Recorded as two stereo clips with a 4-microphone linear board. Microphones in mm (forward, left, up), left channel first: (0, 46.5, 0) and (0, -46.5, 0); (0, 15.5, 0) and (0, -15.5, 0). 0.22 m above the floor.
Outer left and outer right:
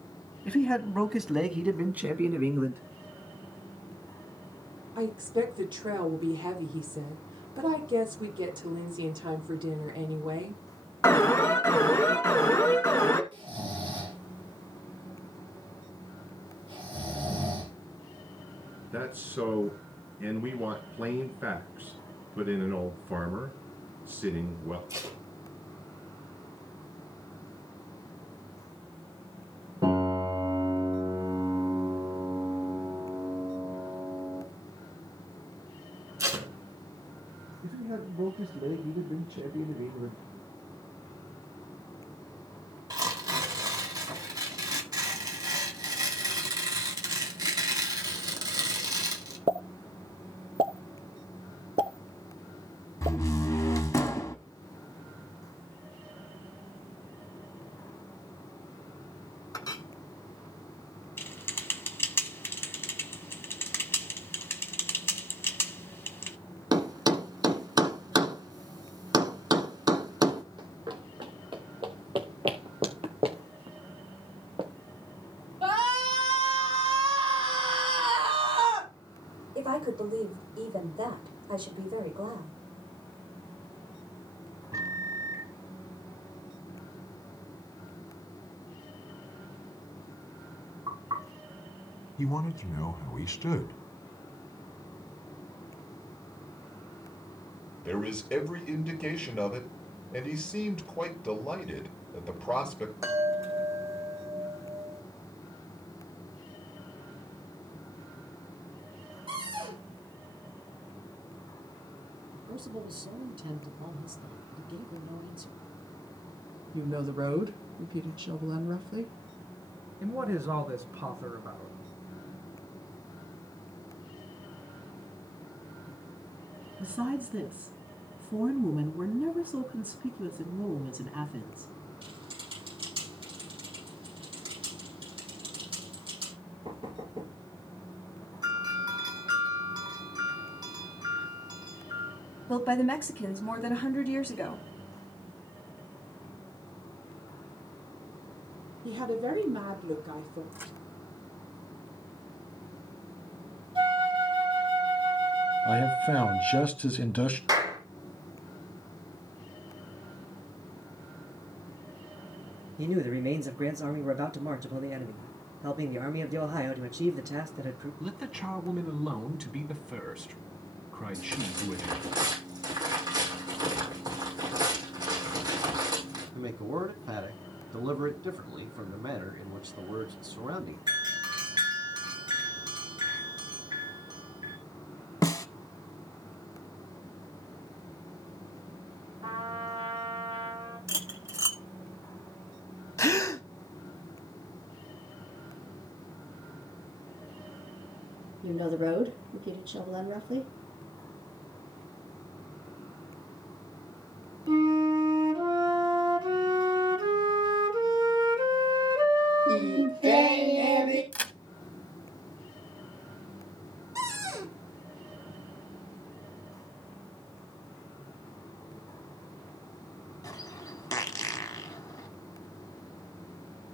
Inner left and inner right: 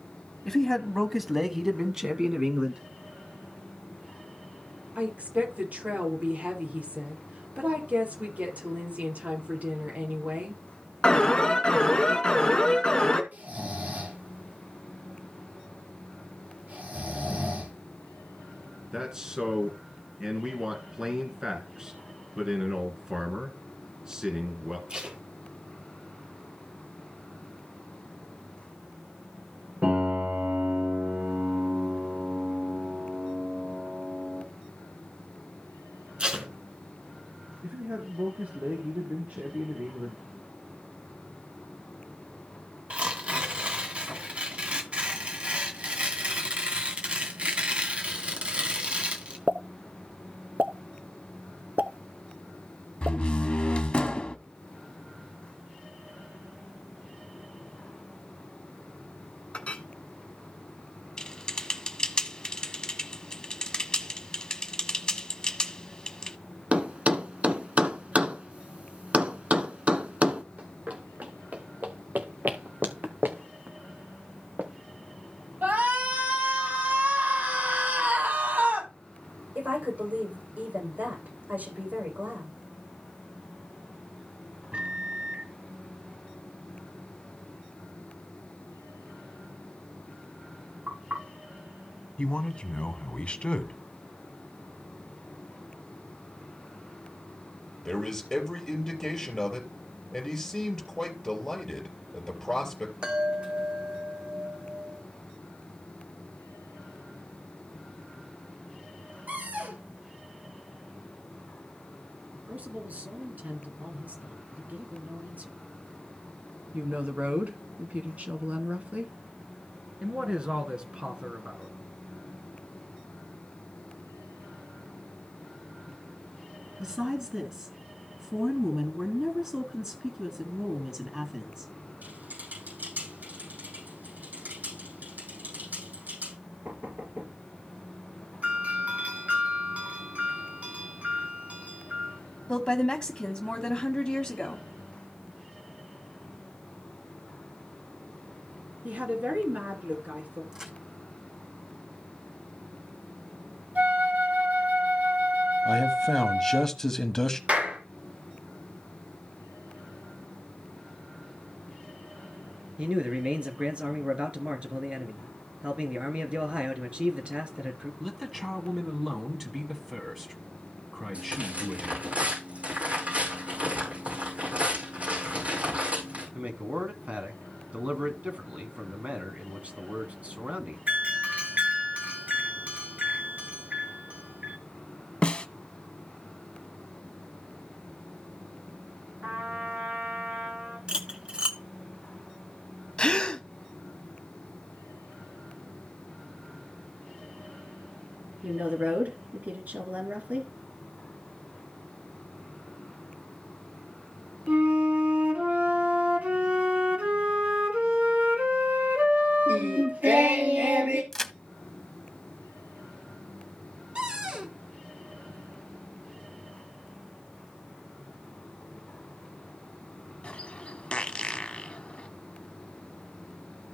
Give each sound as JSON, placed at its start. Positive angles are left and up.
{"t": 0.5, "sound": "a man speaking", "side_deg": 15, "distance_m": 1.1}
{"t": 5.0, "sound": "a woman speaking", "side_deg": -55, "distance_m": 5.0}
{"t": 11.0, "sound": "an alarm", "side_deg": 30, "distance_m": 2.5}
{"t": 13.3, "sound": "snoring", "side_deg": -65, "distance_m": 4.0}
{"t": 18.9, "sound": "a man speaking", "side_deg": -20, "distance_m": 2.0}
{"t": 24.9, "sound": "tape being pulled", "side_deg": -35, "distance_m": 4.5}
{"t": 29.8, "sound": "a piano", "side_deg": -50, "distance_m": 4.5}
{"t": 36.2, "sound": "tape being pulled", "side_deg": -35, "distance_m": 3.0}
{"t": 37.6, "sound": "a man speaking", "side_deg": -65, "distance_m": 2.5}
{"t": 42.9, "sound": "tearing paper", "side_deg": -40, "distance_m": 2.0}
{"t": 49.5, "sound": "a pop", "side_deg": -70, "distance_m": 0.6}
{"t": 53.0, "sound": "a door slam", "side_deg": 35, "distance_m": 1.1}
{"t": 59.5, "sound": "a clink", "side_deg": 40, "distance_m": 1.2}
{"t": 61.2, "sound": "typing on a keyboard", "side_deg": 25, "distance_m": 1.2}
{"t": 66.7, "sound": "a thud", "side_deg": -45, "distance_m": 1.3}
{"t": 70.6, "sound": "running footsteps", "side_deg": -50, "distance_m": 3.0}
{"t": 75.6, "sound": "a shout", "side_deg": -75, "distance_m": 7.0}
{"t": 79.5, "sound": "a woman speaking", "side_deg": -65, "distance_m": 9.5}
{"t": 84.7, "sound": "a microwave", "side_deg": -40, "distance_m": 1.0}
{"t": 90.9, "sound": "knocking", "side_deg": -55, "distance_m": 6.0}
{"t": 92.2, "sound": "a man speaking", "side_deg": 40, "distance_m": 1.2}
{"t": 97.8, "sound": "a man speaking", "side_deg": 10, "distance_m": 3.5}
{"t": 103.0, "sound": "a chime", "side_deg": -35, "distance_m": 2.5}
{"t": 109.3, "sound": "a cupboard door", "side_deg": -70, "distance_m": 7.0}
{"t": 112.3, "sound": "a man speaking", "side_deg": -60, "distance_m": 3.0}
{"t": 116.7, "sound": "a woman speaking", "side_deg": -55, "distance_m": 2.0}
{"t": 120.0, "sound": "a man speaking", "side_deg": -30, "distance_m": 2.0}
{"t": 126.8, "sound": "a woman speaking", "side_deg": -15, "distance_m": 2.5}
{"t": 132.0, "sound": "typing on a keyboard", "side_deg": -75, "distance_m": 7.0}
{"t": 136.7, "sound": "knocking", "side_deg": -65, "distance_m": 8.5}
{"t": 138.4, "sound": "a doorbell", "side_deg": -50, "distance_m": 3.0}
{"t": 142.5, "sound": "a woman speaking", "side_deg": 20, "distance_m": 1.4}
{"t": 148.8, "sound": "a woman speaking", "side_deg": -65, "distance_m": 3.5}
{"t": 150.5, "sound": "a crack", "side_deg": -25, "distance_m": 4.0}
{"t": 153.8, "sound": "a flute", "side_deg": -65, "distance_m": 2.0}
{"t": 155.7, "sound": "a man speaking", "side_deg": 15, "distance_m": 1.0}
{"t": 157.5, "sound": "a clap", "side_deg": -45, "distance_m": 5.5}
{"t": 162.8, "sound": "a man speaking", "side_deg": -40, "distance_m": 3.0}
{"t": 168.0, "sound": "a man speaking", "side_deg": -5, "distance_m": 1.7}
{"t": 171.1, "sound": "tearing paper", "side_deg": -50, "distance_m": 5.5}
{"t": 176.3, "sound": "a man speaking", "side_deg": -50, "distance_m": 2.0}
{"t": 180.9, "sound": "a doorbell", "side_deg": -50, "distance_m": 3.5}
{"t": 185.2, "sound": "a snare drum", "side_deg": 40, "distance_m": 0.6}
{"t": 189.2, "sound": "a trumpet", "side_deg": -65, "distance_m": 7.5}
{"t": 190.9, "sound": "cutlery clinking", "side_deg": -30, "distance_m": 1.4}
{"t": 193.0, "sound": "a gasp", "side_deg": 35, "distance_m": 0.8}
{"t": 198.4, "sound": "a woman speaking", "side_deg": -60, "distance_m": 3.0}
{"t": 204.5, "sound": "a flute", "side_deg": -55, "distance_m": 2.5}
{"t": 209.5, "sound": "singing", "side_deg": -70, "distance_m": 3.5}
{"t": 211.1, "sound": "a crack", "side_deg": 15, "distance_m": 0.7}
{"t": 213.9, "sound": "a cupboard door", "side_deg": -35, "distance_m": 2.5}
{"t": 220.2, "sound": "a bird", "side_deg": 40, "distance_m": 1.1}